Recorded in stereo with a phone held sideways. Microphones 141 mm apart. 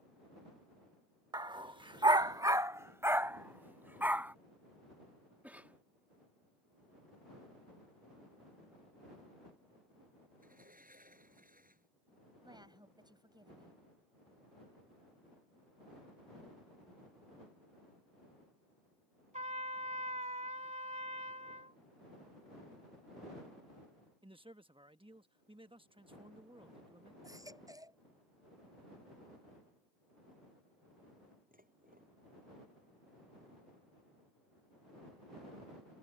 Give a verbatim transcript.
In the service of our ideals, we may thus transform the world into a matrix.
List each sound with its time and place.
1.3 s a dog barking: 30° right (ahead or behind); by 4.3 s 10° right (ahead or behind)
5.4 s a cough: 10° right (ahead or behind)
10.4 s a sliding door: 85° right
12.4 s a woman speaking: 30° right (ahead or behind)
19.3 s a trumpet: 55° right (ahead or behind)
24.2 s a man speaking: 40° right (ahead or behind)
27.2 s a baby crying: 25° right (ahead or behind)
31.5 s dishes clattering: 90° right